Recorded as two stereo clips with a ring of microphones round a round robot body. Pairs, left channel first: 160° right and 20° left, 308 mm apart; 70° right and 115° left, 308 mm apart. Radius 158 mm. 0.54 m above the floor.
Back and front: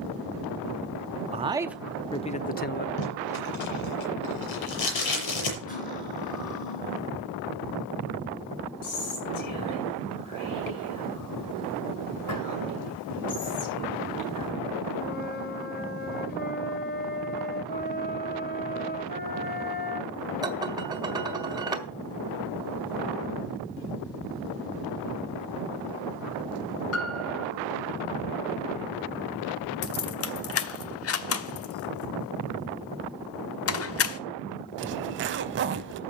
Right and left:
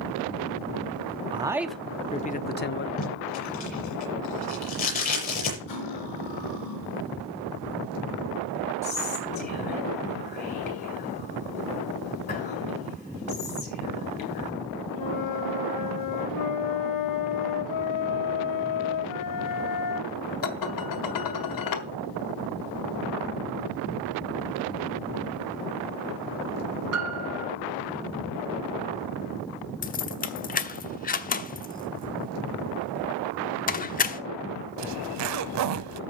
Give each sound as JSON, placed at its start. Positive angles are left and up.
{"t": 1.3, "sound": "a man speaking", "azimuth_deg": 60, "distance_m": 0.6}
{"t": 3.0, "sound": "tape being pulled", "azimuth_deg": -130, "distance_m": 6.5}
{"t": 5.7, "sound": "cutlery clinking", "azimuth_deg": -90, "distance_m": 4.5}
{"t": 8.8, "sound": "whispering", "azimuth_deg": -130, "distance_m": 7.0}
{"t": 15.0, "sound": "a flute", "azimuth_deg": -95, "distance_m": 1.2}
{"t": 20.4, "sound": "dishes clattering", "azimuth_deg": -55, "distance_m": 1.6}
{"t": 26.9, "sound": "a piano", "azimuth_deg": 155, "distance_m": 1.8}
{"t": 29.8, "sound": "keys jangling", "azimuth_deg": -125, "distance_m": 1.0}
{"t": 34.8, "sound": "a zipper", "azimuth_deg": 75, "distance_m": 0.7}